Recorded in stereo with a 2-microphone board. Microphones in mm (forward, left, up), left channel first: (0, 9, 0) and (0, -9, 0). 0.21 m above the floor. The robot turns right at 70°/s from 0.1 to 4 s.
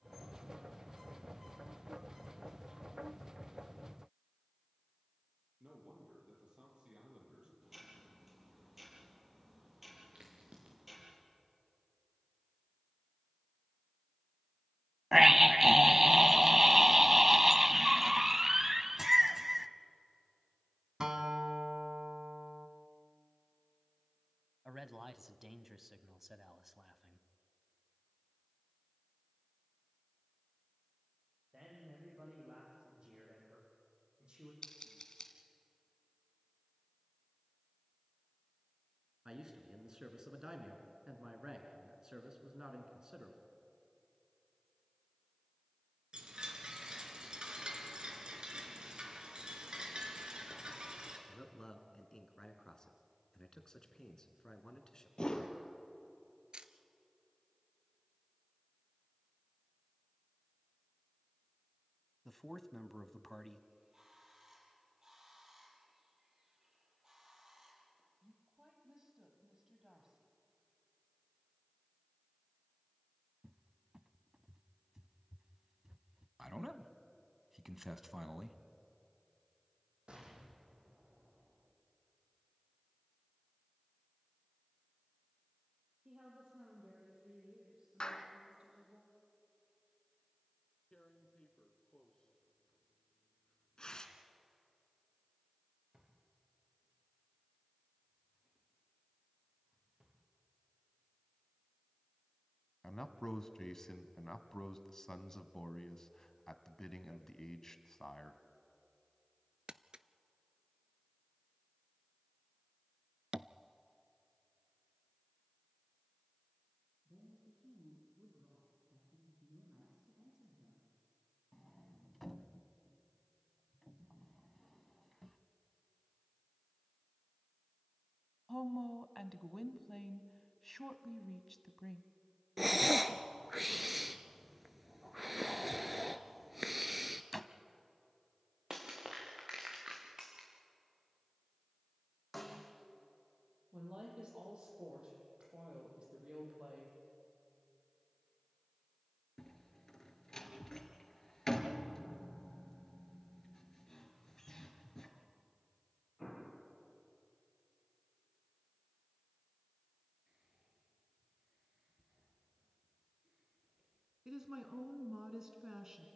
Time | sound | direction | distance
5.6 | a man speaking | 75° right (ahead or behind) | 7 m
7.6 | ticking | 20° right (ahead or behind) | 6 m
10.1 | a crack | 90° right | 4.5 m
15.1 | a scream | 25° right (ahead or behind) | 1.2 m
21.0 | a guitar | 45° right (ahead or behind) | 2 m
24.6 | a man speaking | 10° right (ahead or behind) | 1.0 m
31.5 | a man speaking | 70° right (ahead or behind) | 8.5 m
34.6 | scissors | 40° left (ahead or behind) | 2.5 m
39.2 | a man speaking | 45° right (ahead or behind) | 3 m
46.1 | a chime | 60° right (ahead or behind) | 3.5 m
51.3 | a man speaking | 30° left (ahead or behind) | 2.5 m
55.2 | a whoosh | 45° left (ahead or behind) | 3 m
56.5 | a camera shutter | 65° right (ahead or behind) | 1.0 m
62.2 | a man speaking | 10° left (ahead or behind) | 1.1 m
63.7 | a bird | 45° right (ahead or behind) | 7 m
68.2 | a woman speaking | 25° right (ahead or behind) | 6.5 m
73.4 | a cupboard door | 40° right (ahead or behind) | 0.5 m
76.4 | a man speaking | 10° right (ahead or behind) | 1.4 m
80.1 | an explosion | 75° right (ahead or behind) | 5 m
86.0 | a woman speaking | 70° right (ahead or behind) | 6 m
88.0 | a clap | 55° left (ahead or behind) | 2.0 m
90.9 | tearing paper | 45° left (ahead or behind) | 2 m
95.9 | a drawer | 50° right (ahead or behind) | 7.5 m
102.8 | a man speaking | 25° left (ahead or behind) | 1.4 m
109.7 | crumpling | 65° right (ahead or behind) | 0.6 m
113.3 | tapping | 80° right | 0.5 m
117.0 | a woman speaking | 35° right (ahead or behind) | 8.5 m
121.5 | a sliding door | 15° left (ahead or behind) | 1.1 m
128.5 | a woman speaking | 15° left (ahead or behind) | 1.4 m
132.6 | breathing | 15° right (ahead or behind) | 1.1 m
137.3 | a door slam | 10° left (ahead or behind) | 1.0 m
138.7 | crushing | 40° right (ahead or behind) | 4.5 m
142.3 | a snare drum | 10° right (ahead or behind) | 4.5 m
143.7 | a woman speaking | 80° right | 7.5 m
149.4 | a door slam | 35° left (ahead or behind) | 3 m
156.2 | an explosion | 5° right (ahead or behind) | 6.5 m
160.3 | whispering | 70° right (ahead or behind) | 4 m
164.2 | a woman speaking | 35° right (ahead or behind) | 2.5 m